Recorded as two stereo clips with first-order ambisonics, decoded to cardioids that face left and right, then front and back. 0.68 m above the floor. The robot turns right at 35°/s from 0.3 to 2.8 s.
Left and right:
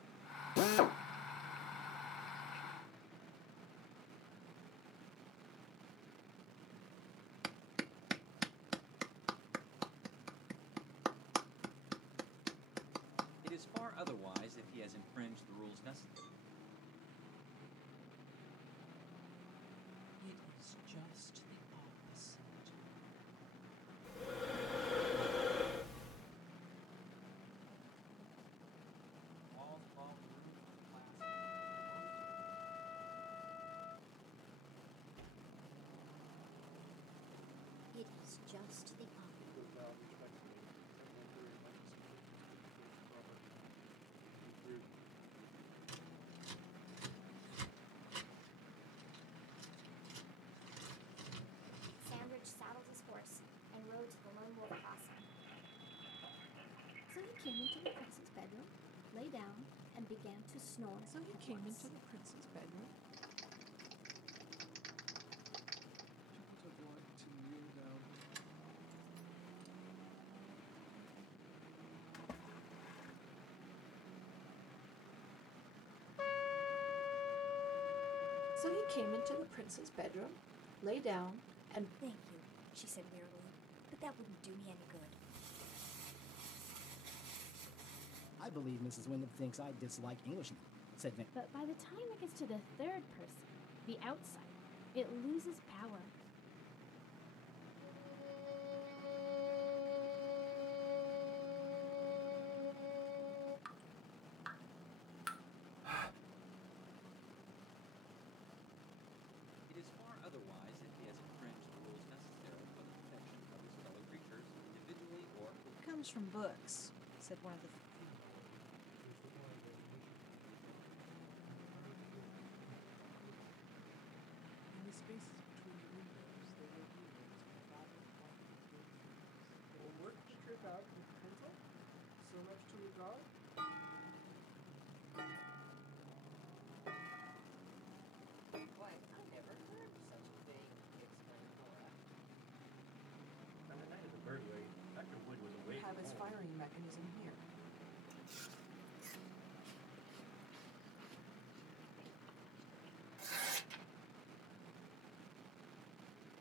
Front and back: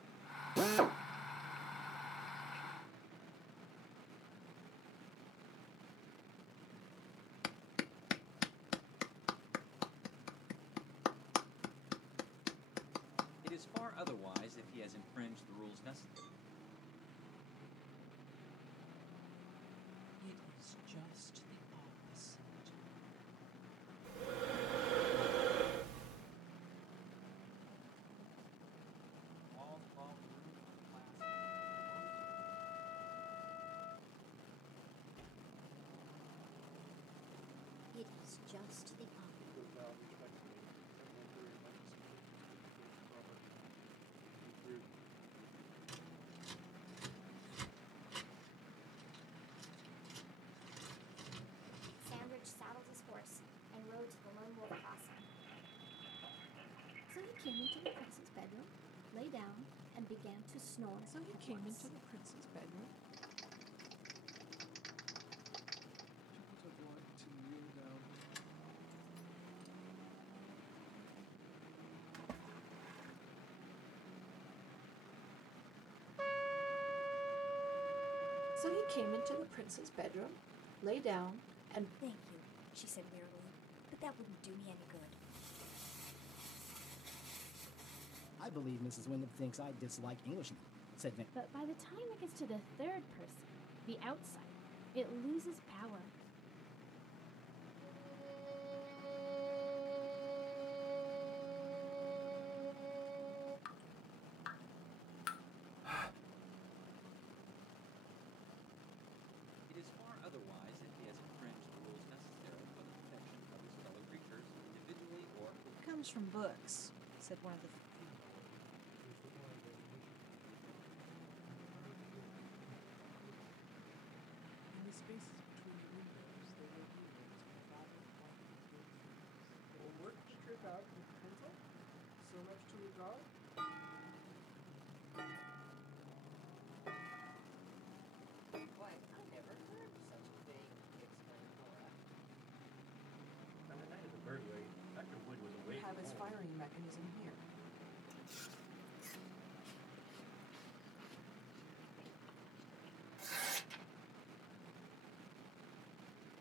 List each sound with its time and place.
0.6 s a drill: 95° left, 0.6 m; by 1.0 s 110° left, 0.6 m
7.4 s a clap: 25° right, 0.8 m
13.4 s a man speaking: 60° right, 1.2 m
16.2 s a cowbell: 120° right, 3.5 m
20.2 s a woman speaking: 125° right, 2.5 m
24.0 s breathing: straight behind, 0.9 m
29.4 s a man speaking: 95° right, 5 m
31.2 s a trumpet: 30° left, 0.8 m
35.2 s a sliding door: 100° right, 4 m
37.9 s a woman speaking: 95° right, 2 m
39.4 s a man speaking: 130° right, 1.8 m
45.9 s scissors: 105° right, 4 m
52.0 s a woman speaking: 100° right, 2.5 m
54.6 s a squeak: 125° right, 1.8 m
57.1 s a woman speaking: 155° left, 1.1 m
61.1 s a woman speaking: 105° right, 0.5 m
63.1 s a clap: 105° right, 3.5 m
66.3 s a woman speaking: 40° right, 1.5 m
68.1 s keys jangling: 60° right, 1.7 m
72.1 s a splash: 140° left, 1.3 m
76.2 s a trumpet: 105° left, 0.6 m
78.6 s a woman speaking: 140° right, 1.8 m
82.0 s a woman speaking: 30° right, 1.2 m
84.9 s crumpling: 90° right, 2 m
88.4 s a man speaking: 35° left, 0.6 m
91.3 s a woman speaking: 120° left, 0.5 m
97.8 s a violin: 115° right, 5.5 m
103.7 s dripping: 10° right, 0.6 m
105.8 s a gasp: 75° right, 2.0 m
109.7 s a man speaking: 170° left, 1.3 m
115.8 s a woman speaking: 160° left, 0.7 m
117.9 s a man speaking: 105° right, 4.5 m
124.7 s a woman speaking: 20° left, 0.8 m
129.7 s a woman speaking: 70° right, 2 m
133.6 s a clunk: 115° right, 3.5 m
138.8 s a woman speaking: 85° right, 2.5 m
143.7 s a man speaking: 110° right, 1.9 m
145.7 s a woman speaking: 95° right, 4 m
148.1 s chewing: 80° right, 1.3 m
153.2 s tearing paper: 110° right, 2 m